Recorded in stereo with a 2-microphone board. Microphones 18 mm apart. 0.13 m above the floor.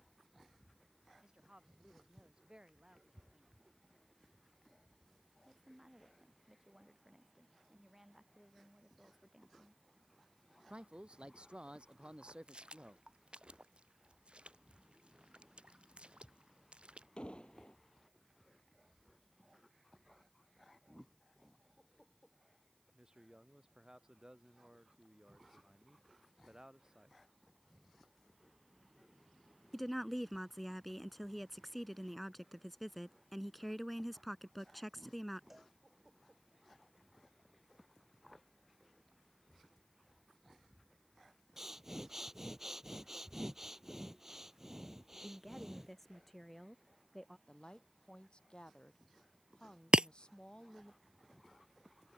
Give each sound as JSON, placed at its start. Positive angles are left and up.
{"t": 1.2, "sound": "a woman speaking", "side_deg": -40}
{"t": 5.5, "sound": "a woman speaking", "side_deg": -25}
{"t": 10.7, "sound": "a man speaking", "side_deg": -75}
{"t": 12.5, "sound": "footsteps", "side_deg": -70}
{"t": 17.2, "sound": "an explosion", "side_deg": 70}
{"t": 22.9, "sound": "a man speaking", "side_deg": -45}
{"t": 29.7, "sound": "a woman speaking", "side_deg": 5}
{"t": 35.5, "sound": "a cowbell", "side_deg": -15}
{"t": 41.6, "sound": "breathing", "side_deg": -25}
{"t": 45.2, "sound": "a woman speaking", "side_deg": 15}
{"t": 47.5, "sound": "a woman speaking", "side_deg": 55}
{"t": 49.9, "sound": "breaking glass", "side_deg": -60}